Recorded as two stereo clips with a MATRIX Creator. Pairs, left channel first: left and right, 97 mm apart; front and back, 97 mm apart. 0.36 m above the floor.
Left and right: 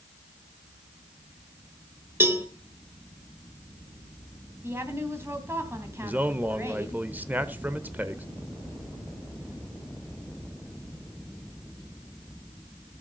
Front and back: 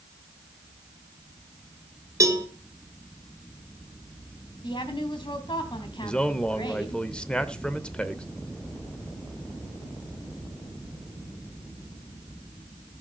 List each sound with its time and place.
2.2 s a cowbell: 145° right, 1.5 m
4.6 s a woman speaking: 30° right, 3 m
6.0 s a man speaking: 60° right, 0.9 m